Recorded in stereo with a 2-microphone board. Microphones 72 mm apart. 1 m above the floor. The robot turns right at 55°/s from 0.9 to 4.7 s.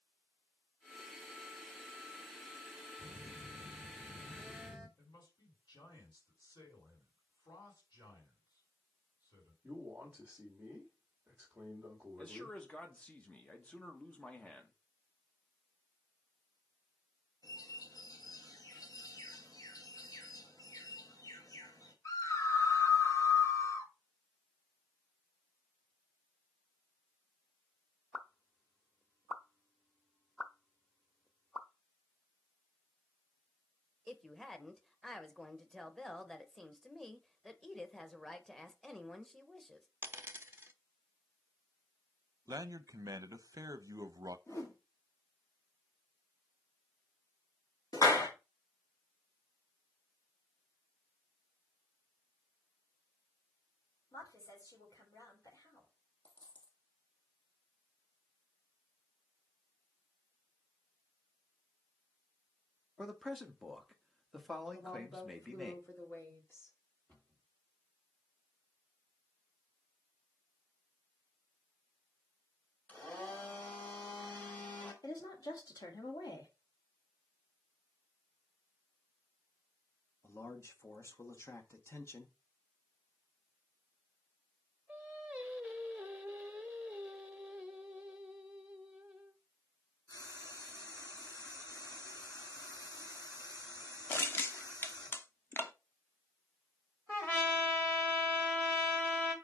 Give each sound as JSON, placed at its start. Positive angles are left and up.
{"t": 3.0, "sound": "a phone buzzing", "azimuth_deg": 95, "distance_m": 2.5}
{"t": 5.0, "sound": "a man speaking", "side_deg": 85, "distance_m": 4.0}
{"t": 9.6, "sound": "a man speaking", "side_deg": -15, "distance_m": 1.9}
{"t": 12.2, "sound": "a man speaking", "side_deg": 15, "distance_m": 1.3}
{"t": 17.4, "sound": "a bird", "side_deg": 60, "distance_m": 1.1}
{"t": 22.1, "sound": "a scream", "side_deg": 45, "distance_m": 1.4}
{"t": 28.1, "sound": "a pop", "side_deg": 10, "distance_m": 0.8}
{"t": 34.1, "sound": "a woman speaking", "side_deg": 5, "distance_m": 0.9}
{"t": 40.0, "sound": "a dropped coin", "side_deg": -30, "distance_m": 0.7}
{"t": 42.5, "sound": "a man speaking", "side_deg": -60, "distance_m": 0.6}
{"t": 44.5, "sound": "a whoosh", "side_deg": 45, "distance_m": 1.5}
{"t": 47.9, "sound": "a clap", "side_deg": 65, "distance_m": 2.0}
{"t": 54.1, "sound": "a woman speaking", "side_deg": 55, "distance_m": 3.5}
{"t": 56.2, "sound": "a dropped coin", "side_deg": 20, "distance_m": 1.9}
{"t": 63.0, "sound": "a man speaking", "side_deg": 0, "distance_m": 1.2}
{"t": 64.7, "sound": "a woman speaking", "side_deg": 40, "distance_m": 3.0}
{"t": 67.1, "sound": "a cupboard door", "side_deg": 25, "distance_m": 3.0}
{"t": 72.9, "sound": "a blender", "side_deg": 25, "distance_m": 3.5}
{"t": 75.0, "sound": "a woman speaking", "side_deg": 75, "distance_m": 2.0}
{"t": 80.2, "sound": "a man speaking", "side_deg": 40, "distance_m": 1.0}
{"t": 84.9, "sound": "singing", "side_deg": -15, "distance_m": 0.9}
{"t": 90.1, "sound": "frying", "side_deg": 80, "distance_m": 4.0}
{"t": 94.1, "sound": "crushing", "side_deg": 35, "distance_m": 0.7}
{"t": 97.1, "sound": "a trumpet", "side_deg": 35, "distance_m": 2.0}